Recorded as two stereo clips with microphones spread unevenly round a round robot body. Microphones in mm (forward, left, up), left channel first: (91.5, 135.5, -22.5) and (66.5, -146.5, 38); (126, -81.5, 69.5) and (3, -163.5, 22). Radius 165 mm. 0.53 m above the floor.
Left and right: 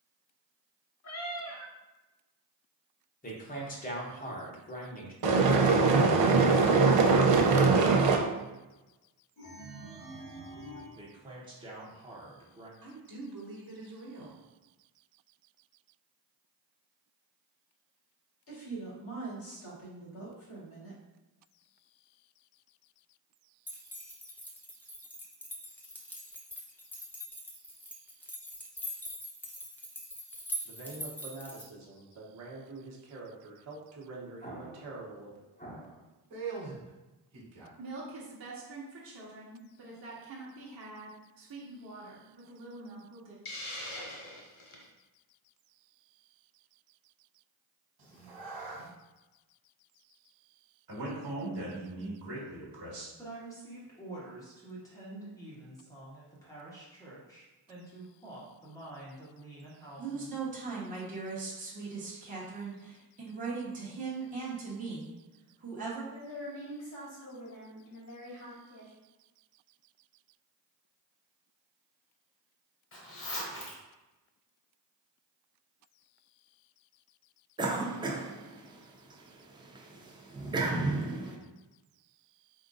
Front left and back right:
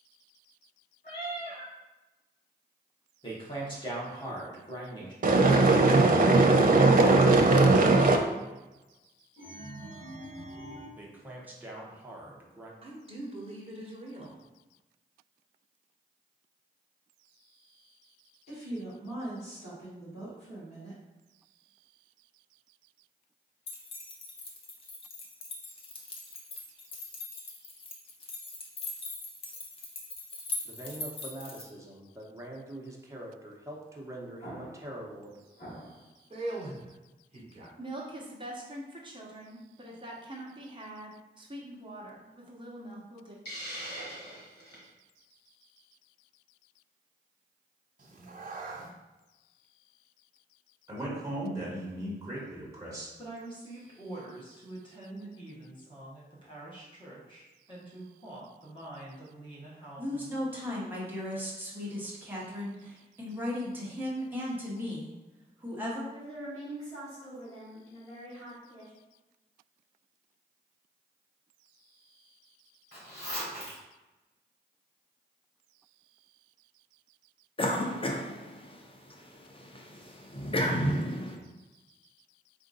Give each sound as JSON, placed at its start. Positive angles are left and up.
{"t": 1.0, "sound": "a cat meowing", "azimuth_deg": 50, "distance_m": 0.9}
{"t": 3.2, "sound": "a man speaking", "azimuth_deg": 105, "distance_m": 0.8}
{"t": 5.2, "sound": "boiling", "azimuth_deg": -105, "distance_m": 0.6}
{"t": 9.4, "sound": "a chime", "azimuth_deg": 125, "distance_m": 1.9}
{"t": 11.0, "sound": "a man speaking", "azimuth_deg": -175, "distance_m": 0.7}
{"t": 12.8, "sound": "a woman speaking", "azimuth_deg": -125, "distance_m": 1.4}
{"t": 18.5, "sound": "a woman speaking", "azimuth_deg": 95, "distance_m": 1.7}
{"t": 23.7, "sound": "keys jangling", "azimuth_deg": 65, "distance_m": 0.6}
{"t": 30.6, "sound": "a man speaking", "azimuth_deg": -105, "distance_m": 1.0}
{"t": 34.4, "sound": "an explosion", "azimuth_deg": 50, "distance_m": 1.1}
{"t": 36.3, "sound": "a man speaking", "azimuth_deg": -140, "distance_m": 1.6}
{"t": 37.8, "sound": "a woman speaking", "azimuth_deg": -140, "distance_m": 1.1}
{"t": 43.5, "sound": "a hiss", "azimuth_deg": 55, "distance_m": 1.1}
{"t": 48.0, "sound": "a cat meowing", "azimuth_deg": -115, "distance_m": 1.3}
{"t": 50.9, "sound": "a man speaking", "azimuth_deg": -110, "distance_m": 1.4}
{"t": 53.2, "sound": "a woman speaking", "azimuth_deg": 90, "distance_m": 1.2}
{"t": 60.0, "sound": "a woman speaking", "azimuth_deg": -155, "distance_m": 1.1}
{"t": 66.1, "sound": "a woman speaking", "azimuth_deg": 120, "distance_m": 1.8}
{"t": 72.9, "sound": "a zipper", "azimuth_deg": 55, "distance_m": 1.4}
{"t": 77.6, "sound": "a cough", "azimuth_deg": -15, "distance_m": 0.6}